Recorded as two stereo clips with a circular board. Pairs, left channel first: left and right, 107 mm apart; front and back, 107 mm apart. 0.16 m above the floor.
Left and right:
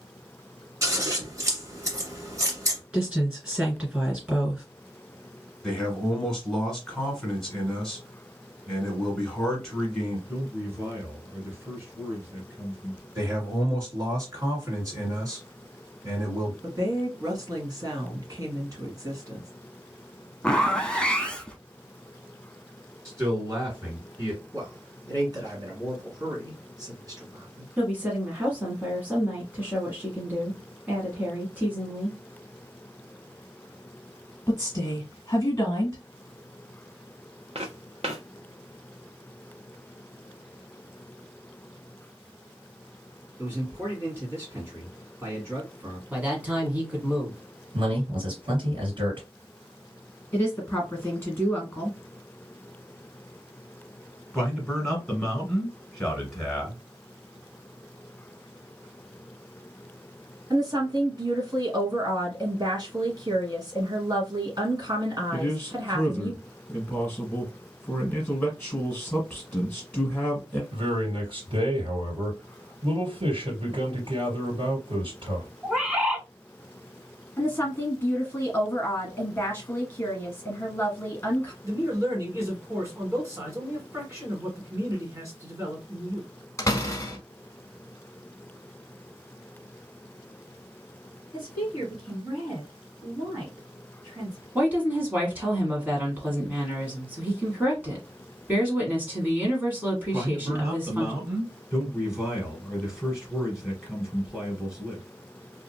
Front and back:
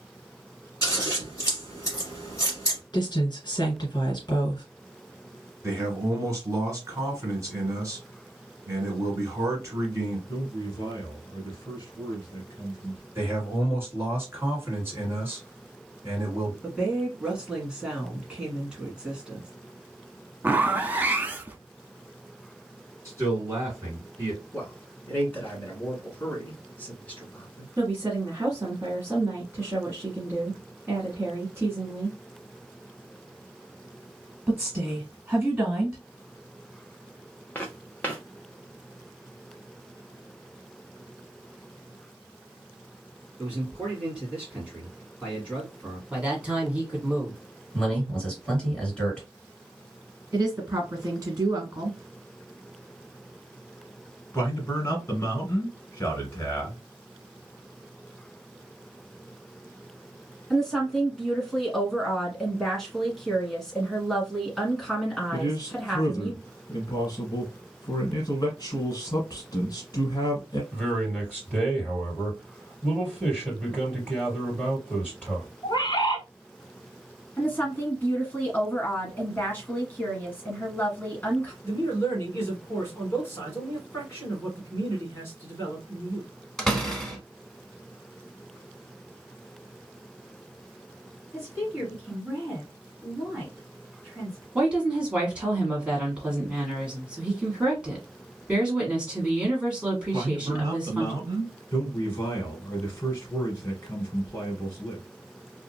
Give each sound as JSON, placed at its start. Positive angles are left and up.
{"t": 0.8, "sound": "scissors", "azimuth_deg": -45, "distance_m": 1.4}
{"t": 2.9, "sound": "a woman speaking", "azimuth_deg": -15, "distance_m": 1.9}
{"t": 5.6, "sound": "a man speaking", "azimuth_deg": 170, "distance_m": 1.5}
{"t": 10.3, "sound": "a man speaking", "azimuth_deg": -30, "distance_m": 1.4}
{"t": 13.2, "sound": "a man speaking", "azimuth_deg": -125, "distance_m": 1.9}
{"t": 16.6, "sound": "a woman speaking", "azimuth_deg": -105, "distance_m": 1.4}
{"t": 20.4, "sound": "a zipper", "azimuth_deg": 155, "distance_m": 0.5}
{"t": 23.1, "sound": "a man speaking", "azimuth_deg": -135, "distance_m": 2.0}
{"t": 24.5, "sound": "a man speaking", "azimuth_deg": -65, "distance_m": 1.6}
{"t": 27.8, "sound": "a woman speaking", "azimuth_deg": -140, "distance_m": 1.3}
{"t": 34.5, "sound": "a woman speaking", "azimuth_deg": 130, "distance_m": 1.8}
{"t": 37.5, "sound": "footsteps", "azimuth_deg": -70, "distance_m": 0.9}
{"t": 43.4, "sound": "a man speaking", "azimuth_deg": -115, "distance_m": 1.7}
{"t": 46.1, "sound": "a man speaking", "azimuth_deg": -130, "distance_m": 1.5}
{"t": 47.7, "sound": "a man speaking", "azimuth_deg": -80, "distance_m": 2.5}
{"t": 50.3, "sound": "a woman speaking", "azimuth_deg": 155, "distance_m": 1.6}
{"t": 54.3, "sound": "a man speaking", "azimuth_deg": 10, "distance_m": 1.1}
{"t": 60.5, "sound": "a woman speaking", "azimuth_deg": -85, "distance_m": 1.4}
{"t": 65.3, "sound": "a man speaking", "azimuth_deg": 10, "distance_m": 1.2}
{"t": 70.7, "sound": "a man speaking", "azimuth_deg": -80, "distance_m": 2.0}
{"t": 75.6, "sound": "a bird", "azimuth_deg": -10, "distance_m": 0.7}
{"t": 77.4, "sound": "a woman speaking", "azimuth_deg": 50, "distance_m": 1.2}
{"t": 81.6, "sound": "a man speaking", "azimuth_deg": -50, "distance_m": 1.8}
{"t": 86.6, "sound": "a door slam", "azimuth_deg": 85, "distance_m": 0.8}
{"t": 91.3, "sound": "a woman speaking", "azimuth_deg": -110, "distance_m": 2.0}
{"t": 94.5, "sound": "a woman speaking", "azimuth_deg": -120, "distance_m": 1.5}
{"t": 100.1, "sound": "a man speaking", "azimuth_deg": -140, "distance_m": 1.9}
{"t": 101.7, "sound": "a man speaking", "azimuth_deg": -15, "distance_m": 1.1}